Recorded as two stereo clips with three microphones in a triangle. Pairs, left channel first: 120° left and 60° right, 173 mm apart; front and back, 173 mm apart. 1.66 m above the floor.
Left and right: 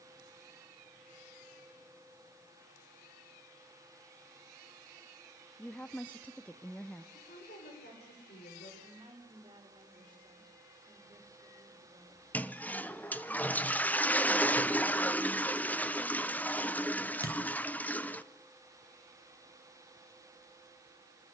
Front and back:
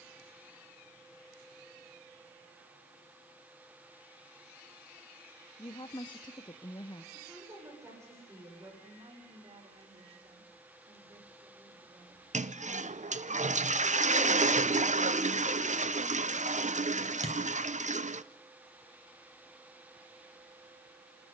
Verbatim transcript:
You have my certificate in your hand. Please I look up to see you working nights and out of understand and wish for me today.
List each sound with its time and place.
5.6 s a woman speaking: 40° left, 0.6 m
7.1 s a woman speaking: 105° left, 6.5 m
8.8 s a woman speaking: 125° right, 4.5 m
12.3 s a toilet flushing: 165° right, 0.7 m
17.2 s a dropped coin: 125° right, 3 m